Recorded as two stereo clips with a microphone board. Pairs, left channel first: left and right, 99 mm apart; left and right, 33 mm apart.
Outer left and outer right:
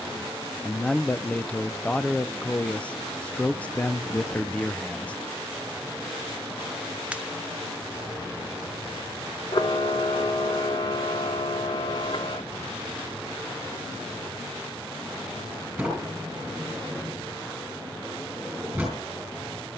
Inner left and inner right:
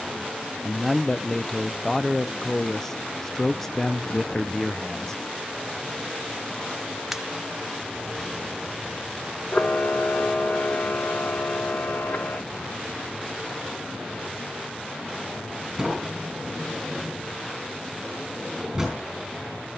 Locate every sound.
0.6 s a man speaking: 10° left (ahead or behind), 0.6 m
7.1 s a pop: 10° right (ahead or behind), 0.7 m
9.5 s a camera shutter: 45° left (ahead or behind), 0.9 m
15.8 s a sliding door: 10° right (ahead or behind), 8.5 m